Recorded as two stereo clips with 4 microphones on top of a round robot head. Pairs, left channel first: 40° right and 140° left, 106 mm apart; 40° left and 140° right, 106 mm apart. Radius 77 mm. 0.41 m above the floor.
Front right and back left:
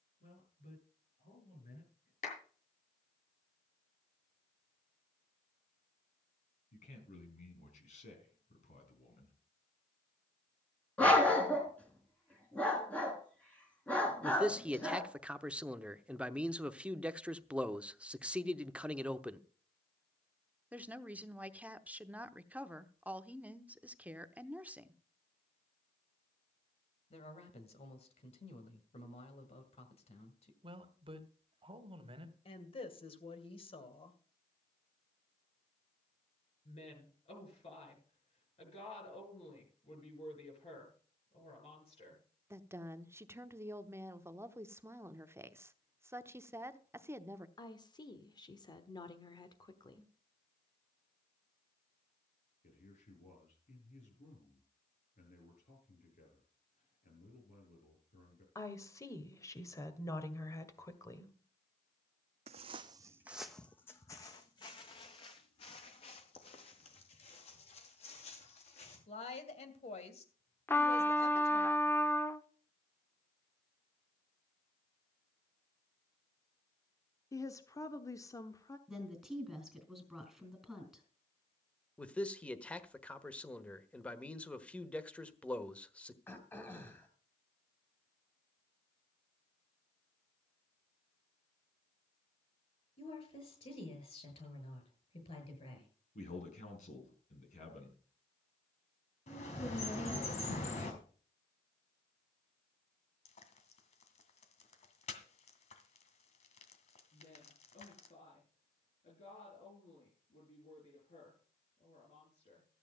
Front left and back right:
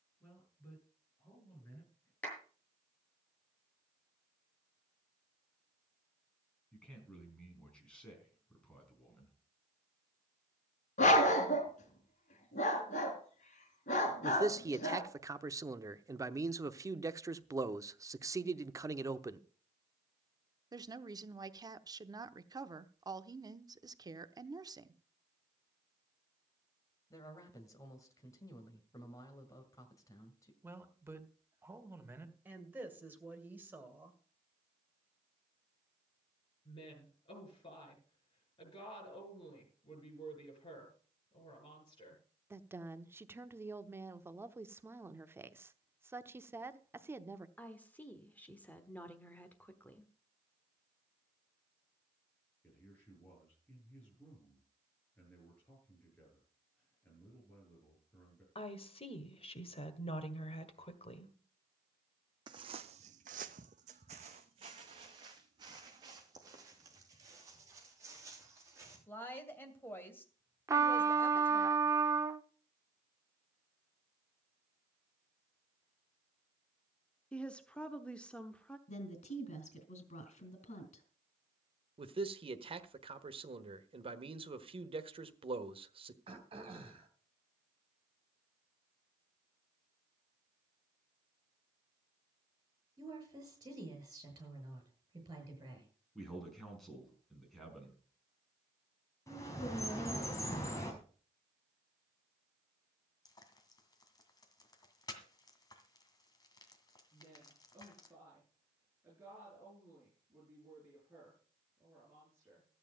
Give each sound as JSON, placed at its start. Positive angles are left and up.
{"t": 0.2, "sound": "a man speaking", "azimuth_deg": -30, "distance_m": 8.0}
{"t": 2.2, "sound": "a clap", "azimuth_deg": -35, "distance_m": 8.0}
{"t": 6.7, "sound": "a man speaking", "azimuth_deg": -40, "distance_m": 4.5}
{"t": 11.0, "sound": "a dog barking", "azimuth_deg": 40, "distance_m": 2.5}
{"t": 14.2, "sound": "a man speaking", "azimuth_deg": -150, "distance_m": 0.8}
{"t": 20.7, "sound": "a woman speaking", "azimuth_deg": -155, "distance_m": 0.9}
{"t": 27.1, "sound": "a man speaking", "azimuth_deg": -20, "distance_m": 2.0}
{"t": 30.6, "sound": "a man speaking", "azimuth_deg": 155, "distance_m": 2.0}
{"t": 32.5, "sound": "a woman speaking", "azimuth_deg": -65, "distance_m": 2.5}
{"t": 36.6, "sound": "a woman speaking", "azimuth_deg": -5, "distance_m": 7.5}
{"t": 42.5, "sound": "a woman speaking", "azimuth_deg": 180, "distance_m": 1.0}
{"t": 47.6, "sound": "a woman speaking", "azimuth_deg": -25, "distance_m": 1.3}
{"t": 52.6, "sound": "a man speaking", "azimuth_deg": -35, "distance_m": 7.5}
{"t": 58.5, "sound": "a woman speaking", "azimuth_deg": 20, "distance_m": 1.9}
{"t": 62.5, "sound": "footsteps", "azimuth_deg": 170, "distance_m": 1.1}
{"t": 69.1, "sound": "a woman speaking", "azimuth_deg": -30, "distance_m": 2.5}
{"t": 70.7, "sound": "a trumpet", "azimuth_deg": -100, "distance_m": 0.8}
{"t": 77.3, "sound": "a woman speaking", "azimuth_deg": -30, "distance_m": 1.1}
{"t": 78.9, "sound": "a woman speaking", "azimuth_deg": 45, "distance_m": 3.5}
{"t": 82.0, "sound": "a man speaking", "azimuth_deg": -120, "distance_m": 1.3}
{"t": 86.3, "sound": "throat clearing", "azimuth_deg": -110, "distance_m": 2.5}
{"t": 93.0, "sound": "a woman speaking", "azimuth_deg": -80, "distance_m": 7.5}
{"t": 96.2, "sound": "a man speaking", "azimuth_deg": -45, "distance_m": 5.0}
{"t": 99.3, "sound": "a bird", "azimuth_deg": -20, "distance_m": 4.5}
{"t": 103.2, "sound": "frying", "azimuth_deg": -15, "distance_m": 2.0}
{"t": 107.1, "sound": "a woman speaking", "azimuth_deg": -65, "distance_m": 7.0}